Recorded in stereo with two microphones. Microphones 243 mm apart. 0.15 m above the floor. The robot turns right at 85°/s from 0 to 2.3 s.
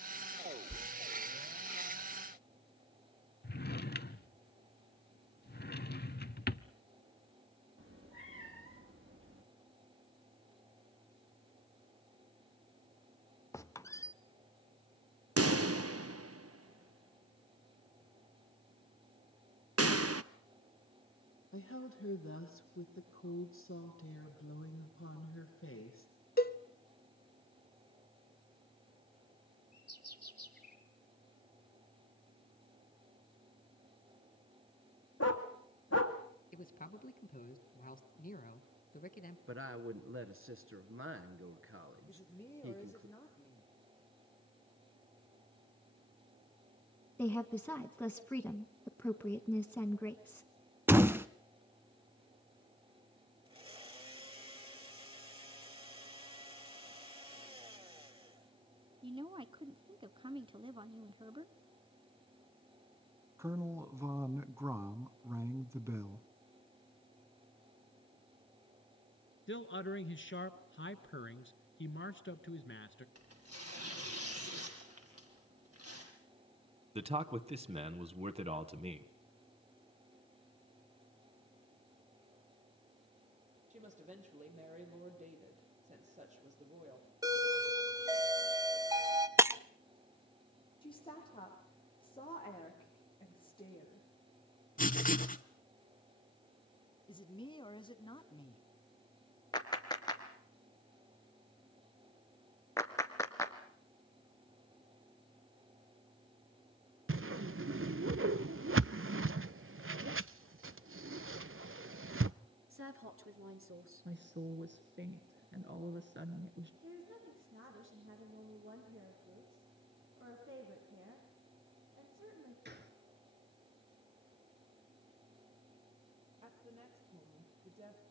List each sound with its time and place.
0.7 s a whoosh: 25° right (ahead or behind), 0.8 m; by 0.9 s 15° right (ahead or behind), 0.8 m
3.4 s a drawer: 45° left (ahead or behind), 0.7 m
7.8 s a cat meowing: 55° right (ahead or behind), 2.5 m
13.5 s a squeak: 10° left (ahead or behind), 0.6 m
15.4 s a pop: 75° right (ahead or behind), 0.8 m
21.5 s a woman speaking: 60° left (ahead or behind), 5.5 m
26.4 s a cowbell: 40° left (ahead or behind), 0.9 m
29.7 s a bird: 40° right (ahead or behind), 3 m
35.2 s a dog barking: 85° left, 3 m
36.5 s a man speaking: 35° left (ahead or behind), 2 m
39.5 s a woman speaking: 60° right (ahead or behind), 2.5 m
42.1 s a man speaking: 10° left (ahead or behind), 5 m
47.2 s a woman speaking: 5° left (ahead or behind), 1.5 m
50.9 s a door slam: 10° right (ahead or behind), 0.9 m
53.5 s a blender: 20° right (ahead or behind), 2 m
59.0 s a woman speaking: 20° right (ahead or behind), 1.2 m
63.4 s a man speaking: 10° right (ahead or behind), 1.1 m
69.5 s a man speaking: 50° left (ahead or behind), 1.8 m
73.2 s tearing paper: 75° right (ahead or behind), 5 m
77.0 s a man speaking: 25° right (ahead or behind), 1.8 m
83.7 s a woman speaking: 30° right (ahead or behind), 7 m
87.2 s a doorbell: 15° right (ahead or behind), 1.5 m
89.4 s breaking glass: 10° right (ahead or behind), 0.5 m
90.8 s a woman speaking: 20° left (ahead or behind), 9.5 m
94.8 s writing: 35° left (ahead or behind), 1.0 m
97.1 s a man speaking: 20° left (ahead or behind), 1.3 m
99.5 s a clap: 15° left (ahead or behind), 2.5 m
102.8 s a clap: 10° left (ahead or behind), 1.9 m
107.1 s a whoosh: 60° right (ahead or behind), 0.5 m
112.7 s a woman speaking: 60° right (ahead or behind), 3 m
114.0 s a woman speaking: 50° right (ahead or behind), 2 m
116.8 s a woman speaking: 55° right (ahead or behind), 7.5 m
122.7 s a gunshot: 45° right (ahead or behind), 2 m
126.4 s a woman speaking: 25° right (ahead or behind), 6.5 m